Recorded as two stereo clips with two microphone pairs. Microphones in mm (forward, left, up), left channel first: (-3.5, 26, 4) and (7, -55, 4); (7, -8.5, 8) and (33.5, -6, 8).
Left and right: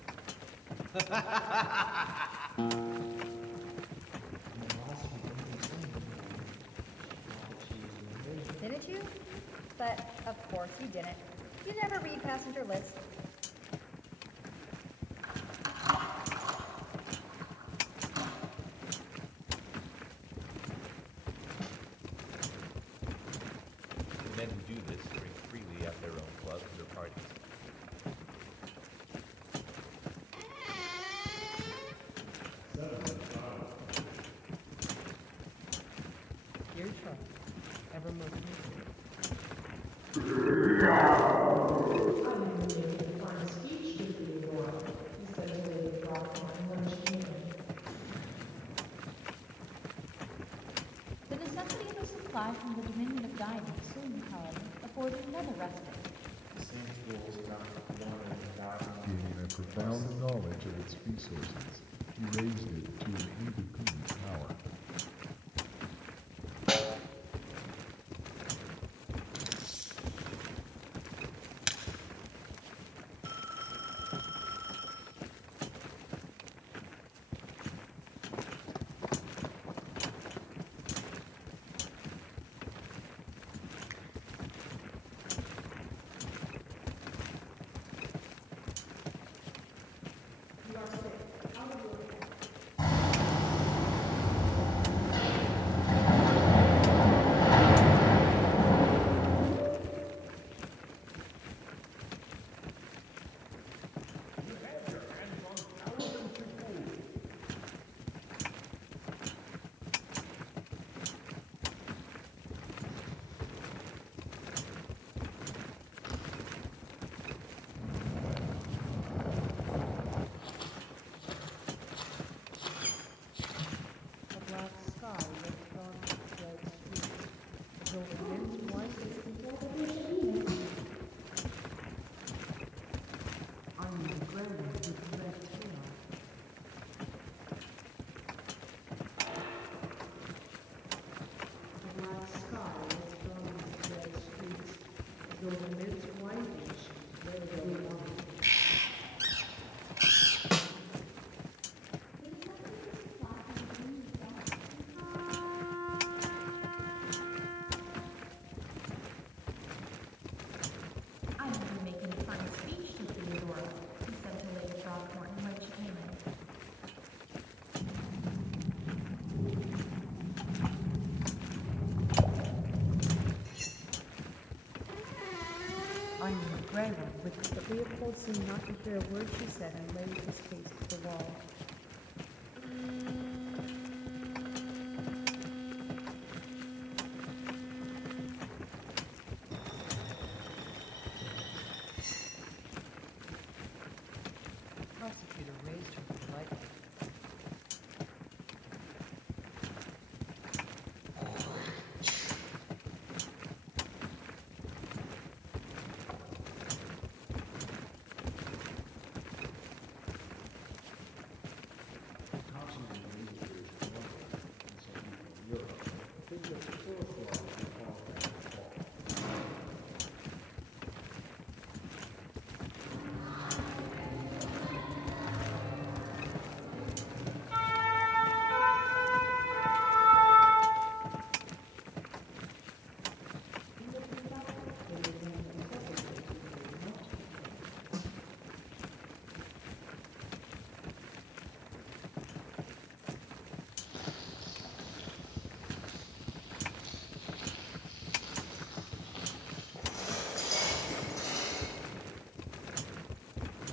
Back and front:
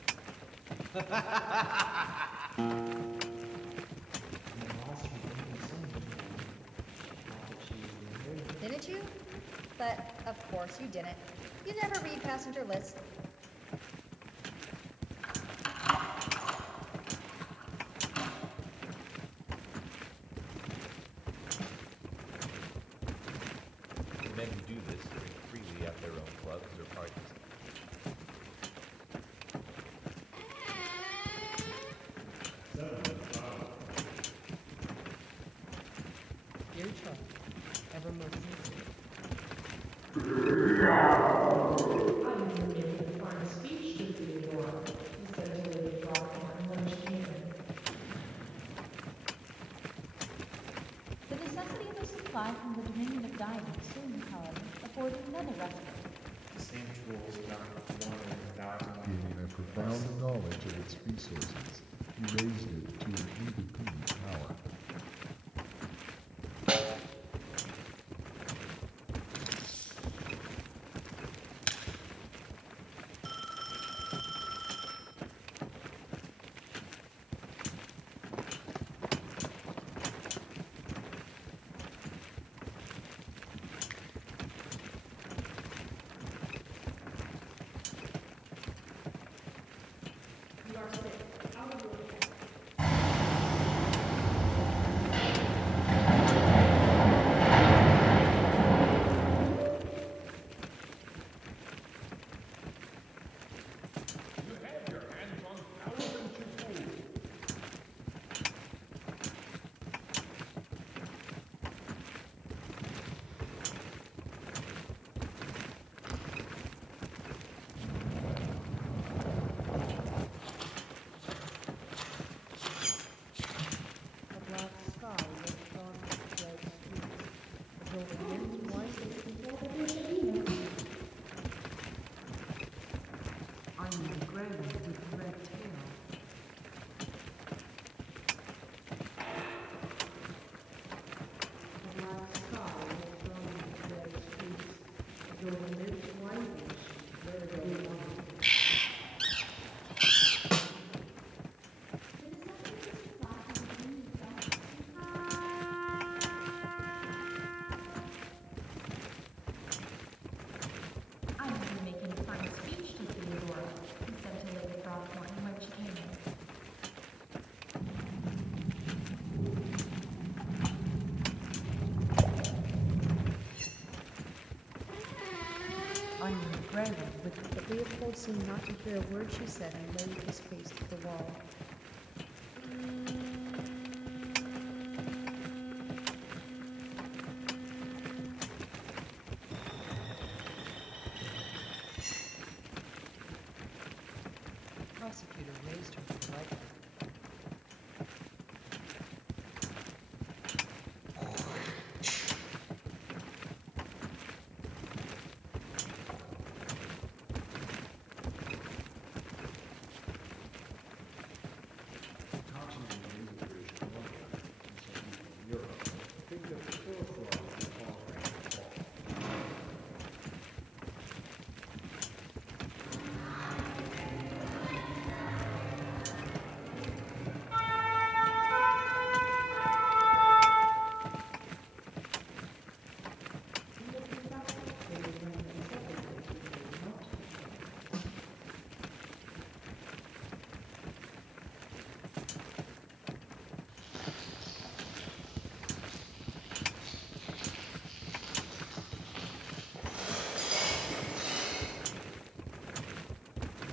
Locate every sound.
0.9 s laughter: 170° right, 1.0 m; by 2.5 s 20° left, 1.8 m
2.6 s a guitar: 105° left, 1.1 m
4.5 s a man speaking: 50° right, 7.5 m
8.6 s a woman speaking: 65° left, 1.1 m
15.2 s keys jangling: 115° right, 2 m
21.6 s a snare drum: 175° left, 0.8 m
24.3 s a man speaking: 160° left, 1.0 m
30.3 s a squeak: 165° right, 1.5 m
32.5 s a man speaking: 40° right, 5.5 m
36.7 s a woman speaking: 80° left, 1.1 m
40.1 s a scream: 150° right, 2 m
42.2 s a woman speaking: 60° left, 9.5 m
47.9 s an explosion: 150° left, 2.0 m
51.3 s a woman speaking: 165° left, 2 m
56.5 s a man speaking: 80° right, 6 m
59.0 s a man speaking: 145° left, 1.1 m
66.7 s a snare drum: 5° right, 0.8 m
69.3 s tape being pulled: 160° right, 1.7 m
73.2 s a phone ringing: 95° right, 0.9 m
78.3 s running footsteps: 30° left, 0.6 m; by 80.5 s 160° left, 3 m
83.9 s a finger snap: 130° right, 1.7 m
90.6 s a woman speaking: 45° left, 6.5 m
92.8 s hammering: 130° left, 9.5 m
99.6 s a piano: 40° left, 1.8 m
104.4 s a man speaking: 80° left, 2.0 m
106.0 s a snare drum: 90° right, 3 m
112.9 s writing: 60° left, 3.5 m
117.8 s snoring: 175° left, 0.7 m
120.4 s scissors: 110° left, 2.5 m
122.7 s cutlery clinking: 30° right, 0.6 m
124.3 s a woman speaking: 10° left, 1.2 m
128.1 s a woman speaking: 100° left, 5.5 m
130.5 s a snare drum: 140° left, 3.5 m
133.8 s a woman speaking: 95° right, 3 m
139.2 s a dropped coin: 45° right, 6.5 m
141.8 s a woman speaking: 10° left, 5 m
147.1 s a man speaking: 85° left, 5 m
148.4 s a bird: 120° right, 1.2 m
150.5 s a snare drum: 160° right, 0.8 m
152.2 s a woman speaking: 115° left, 5 m
154.9 s a trumpet: 65° right, 4 m
161.4 s a woman speaking: 145° right, 3 m
167.8 s breathing: 165° left, 1.0 m
173.4 s cutlery clinking: 175° right, 1.2 m
174.9 s a squeak: 155° left, 3 m
176.2 s a woman speaking: 170° left, 1.4 m
177.6 s a woman speaking: 85° left, 1.0 m
182.6 s a violin: 175° right, 0.9 m
189.5 s a bird: 55° left, 6 m
191.9 s cutlery clinking: 75° left, 9 m
194.9 s a woman speaking: 140° left, 1.2 m
201.2 s throat clearing: 90° right, 5.5 m
206.1 s knocking: 165° left, 2.0 m
212.5 s a man speaking: 115° left, 4 m
219.0 s a rattle: 55° left, 8 m
222.8 s singing: 70° right, 5 m
227.5 s a siren: 5° right, 8 m
233.8 s a woman speaking: 100° left, 5.5 m
237.9 s a snare drum: 125° right, 2 m
243.7 s crumpling: 90° left, 8 m
249.8 s dishes clattering: 50° left, 9.5 m